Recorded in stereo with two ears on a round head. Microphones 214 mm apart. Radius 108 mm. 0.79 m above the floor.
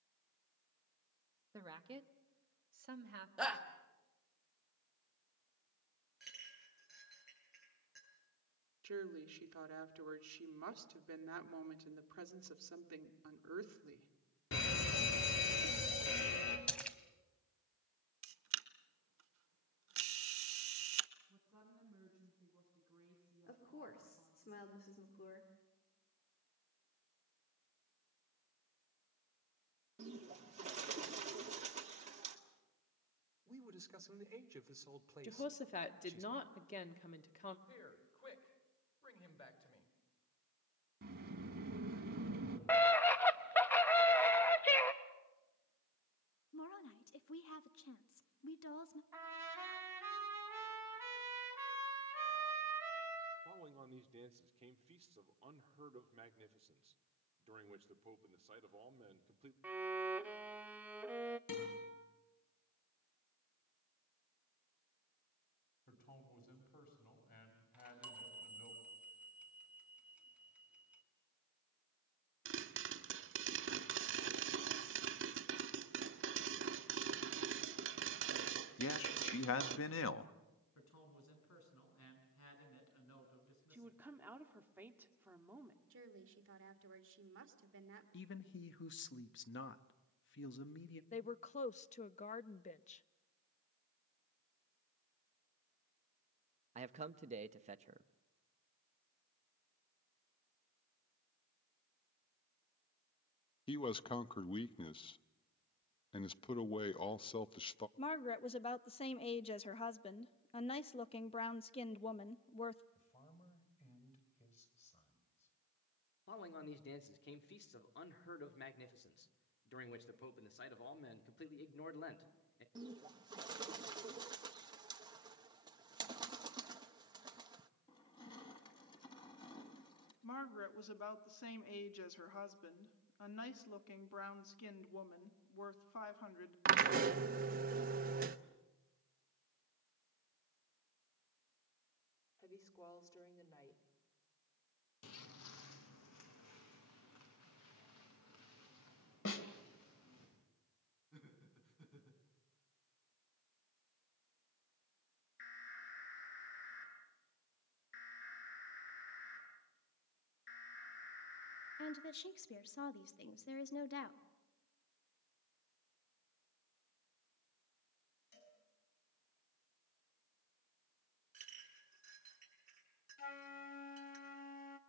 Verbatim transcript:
The racket? Some have. Ah! Surely, she thought afterwards, she must have been that moment in the presence of something unearthly. What sudden emergency was the Gracie? Of course, smiled Missus McClure. We were discussing the age of this old place. Jehoshaphat did She's... not again come into contact. Here, quick, bring him back to me. Tomorrow night, if we have a chance, we dolls... Following on these dances came feasts of unheard-of magnificence, during which the Pope, in the sight of all men, completely... Her tone was impersonal and had in it a note. Yes, she has been ill. Her tone was impersonal and had in it a note of dismissal. She would come out of her faint for a moment. Surely, she thought afterwards, she must have been that... Even he who sleeps not feels immediate... They were close to a garden bench. I have come today to fetch her. He who has conquered weakness and has put away all selfish thought. Margaret was about the same age as her husband, a nice-looking, brown-skinned woman, worth... The farmer and his sons. Following on these dances came feasts of unheard-of magnificence, during which the Pope, in the sight of all men, completely ignored Lent. Margaret was about the same age as her husband, a nice-looking, brown-skinned woman, worth five hundred... Heavy squalls during the night. And that Shakespeare saw these things, there is no doubt.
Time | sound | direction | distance
1.5 | a woman speaking | 15° right (ahead or behind) | 1.1 m
3.4 | a shout | 5° right (ahead or behind) | 1.7 m
6.2 | a clink | centre (ahead or behind) | 8.5 m
8.8 | a woman speaking | 70° right (ahead or behind) | 1.7 m
14.5 | a fire alarm | 60° left (ahead or behind) | 4 m
16.7 | a splash | 5° left (ahead or behind) | 1.4 m
18.2 | a camera shutter | 60° right (ahead or behind) | 0.8 m
21.3 | a woman speaking | 10° right (ahead or behind) | 7 m
23.5 | a woman speaking | 40° left (ahead or behind) | 2 m
30.0 | a bird | 30° right (ahead or behind) | 2 m
33.5 | a man speaking | 15° right (ahead or behind) | 2.0 m
35.2 | a woman speaking | 30° left (ahead or behind) | 1.2 m
37.7 | a man speaking | 25° left (ahead or behind) | 3 m
41.0 | a sliding door | 45° right (ahead or behind) | 2 m
42.7 | a scream | 10° left (ahead or behind) | 0.6 m
46.5 | a woman speaking | 55° left (ahead or behind) | 1.0 m
49.1 | a trumpet | 10° right (ahead or behind) | 6 m
53.5 | a man speaking | 25° right (ahead or behind) | 1.6 m
59.6 | a violin | 5° right (ahead or behind) | 0.6 m
61.5 | a guitar | 85° left | 9 m
65.9 | a man speaking | 40° left (ahead or behind) | 3.5 m
67.7 | a chime | 5° right (ahead or behind) | 2 m
72.5 | a pop | 50° right (ahead or behind) | 1.3 m
78.8 | a man speaking | 60° left (ahead or behind) | 1.1 m
80.8 | a man speaking | 70° left (ahead or behind) | 7.5 m
83.7 | a woman speaking | 10° right (ahead or behind) | 1.6 m
85.9 | a woman speaking | 55° right (ahead or behind) | 2 m
88.1 | a man speaking | 50° left (ahead or behind) | 1.0 m
91.1 | a woman speaking | 30° left (ahead or behind) | 0.6 m
96.8 | a man speaking | 30° right (ahead or behind) | 0.7 m
103.7 | a man speaking | 20° left (ahead or behind) | 0.5 m
108.0 | a woman speaking | 25° left (ahead or behind) | 0.7 m
113.0 | a woman speaking | 30° left (ahead or behind) | 3.5 m
116.3 | a man speaking | 50° left (ahead or behind) | 1.5 m
122.8 | a bird | 20° right (ahead or behind) | 0.9 m
127.9 | crushing | 20° left (ahead or behind) | 1.6 m
130.2 | a woman speaking | 70° left (ahead or behind) | 1.5 m
136.7 | a drill | 40° right (ahead or behind) | 0.9 m
142.4 | a woman speaking | 15° left (ahead or behind) | 1.9 m
145.0 | footsteps | 65° left (ahead or behind) | 1.6 m
149.2 | a snare drum | 50° left (ahead or behind) | 2 m
151.1 | laughter | 5° left (ahead or behind) | 7 m
155.4 | an alarm | 50° left (ahead or behind) | 8.5 m
161.8 | a woman speaking | 45° left (ahead or behind) | 1.0 m
168.3 | a cowbell | 45° left (ahead or behind) | 6.5 m
171.3 | a clink | 35° right (ahead or behind) | 7 m
173.2 | a flute | 40° left (ahead or behind) | 1.0 m